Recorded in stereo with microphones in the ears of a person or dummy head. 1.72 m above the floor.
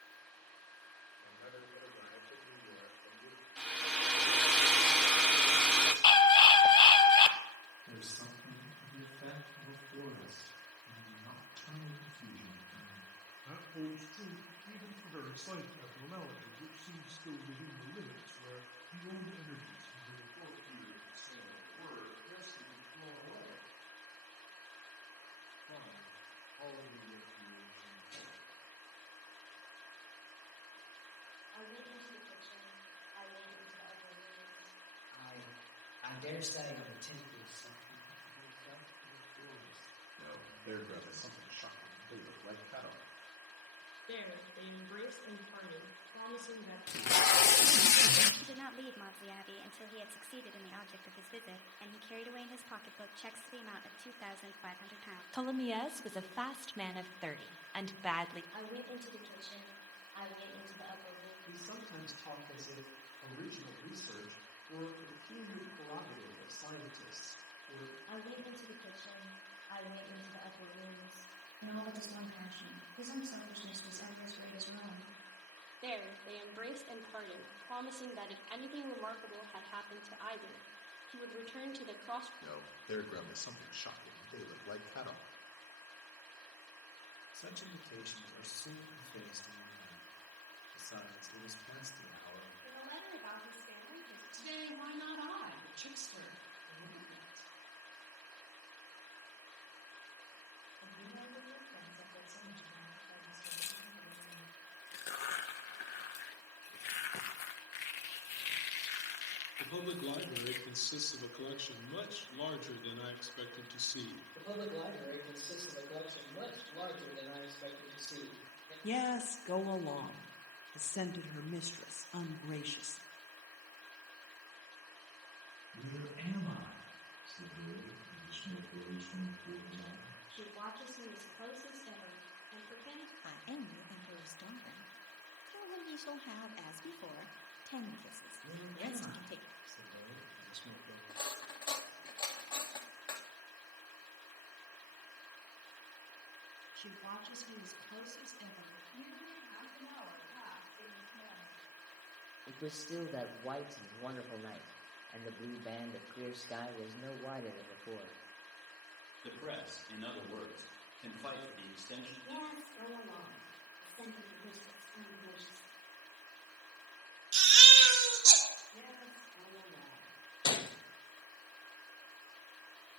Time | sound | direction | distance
1.2 | a man speaking | 75° left (ahead or behind) | 2.5 m
3.6 | a hair dryer | 5° right (ahead or behind) | 0.8 m
6.0 | a scream | 25° left (ahead or behind) | 1.0 m
7.9 | a man speaking | 15° right (ahead or behind) | 7 m
13.4 | a man speaking | 10° right (ahead or behind) | 1.4 m
20.3 | a man speaking | 35° right (ahead or behind) | 6 m
25.7 | a man speaking | 70° left (ahead or behind) | 1.7 m
28.1 | a gunshot | centre (ahead or behind) | 6.5 m
31.5 | a woman speaking | 10° right (ahead or behind) | 6 m
35.1 | a man speaking | 40° left (ahead or behind) | 3 m
37.3 | a man speaking | 20° left (ahead or behind) | 3.5 m
40.2 | a man speaking | 60° right (ahead or behind) | 1.7 m
44.1 | a woman speaking | 75° left (ahead or behind) | 2.5 m
46.9 | tape being pulled | 35° left (ahead or behind) | 0.7 m
48.4 | a woman speaking | 5° right (ahead or behind) | 0.5 m
55.3 | a woman speaking | 5° right (ahead or behind) | 0.6 m
58.5 | a woman speaking | 30° right (ahead or behind) | 3 m
61.5 | a man speaking | 15° left (ahead or behind) | 3 m
68.1 | a woman speaking | 25° left (ahead or behind) | 1.6 m
71.6 | a woman speaking | 60° right (ahead or behind) | 2.5 m
75.8 | a woman speaking | 15° right (ahead or behind) | 0.9 m
82.4 | a man speaking | 70° left (ahead or behind) | 1.3 m
87.3 | a man speaking | 75° left (ahead or behind) | 1.8 m
92.6 | a woman speaking | 45° right (ahead or behind) | 2 m
94.3 | a woman speaking | 85° right | 2.5 m
100.8 | a woman speaking | 35° left (ahead or behind) | 3 m
103.4 | a crack | 40° left (ahead or behind) | 0.6 m
109.6 | a man speaking | 75° left (ahead or behind) | 1.4 m
114.3 | a man speaking | 5° left (ahead or behind) | 6 m
118.8 | a woman speaking | 25° left (ahead or behind) | 0.6 m
125.7 | a man speaking | 10° right (ahead or behind) | 7 m
130.3 | a woman speaking | centre (ahead or behind) | 2 m
133.2 | a woman speaking | 60° left (ahead or behind) | 0.9 m
138.4 | a man speaking | 85° right | 1.7 m
141.1 | cutlery clinking | 20° left (ahead or behind) | 0.9 m
146.8 | a woman speaking | 55° right (ahead or behind) | 2 m
148.9 | a woman speaking | centre (ahead or behind) | 6.5 m
152.5 | a man speaking | 5° right (ahead or behind) | 0.7 m
159.2 | a man speaking | centre (ahead or behind) | 3 m
162.2 | a woman speaking | 15° left (ahead or behind) | 4.5 m
167.3 | a baby crying | 75° right (ahead or behind) | 2.5 m
168.7 | a woman speaking | 10° right (ahead or behind) | 5 m
170.4 | a gunshot | 20° left (ahead or behind) | 0.5 m